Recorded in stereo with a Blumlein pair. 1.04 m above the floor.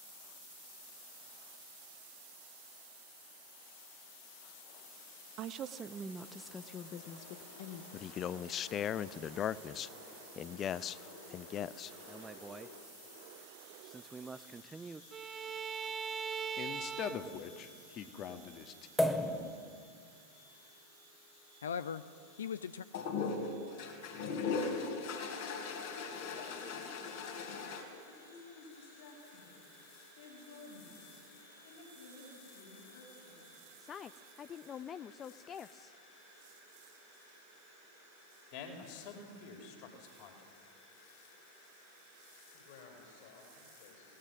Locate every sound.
5.4 s a woman speaking: 40° right, 1.0 m; by 7.8 s 55° left, 1.3 m
7.9 s a man speaking: 30° left, 0.6 m
12.1 s a man speaking: 10° right, 0.7 m
15.1 s a violin: 20° right, 0.9 m
16.6 s a man speaking: 35° left, 1.5 m
19.0 s a pop: 5° left, 1.6 m
21.6 s a man speaking: 65° left, 0.5 m
22.9 s a toilet flushing: 55° left, 3.5 m
28.1 s a woman speaking: 65° left, 7.5 m
33.8 s a woman speaking: 25° left, 0.5 m
38.5 s a man speaking: 45° left, 4 m
42.5 s a man speaking: 55° left, 6 m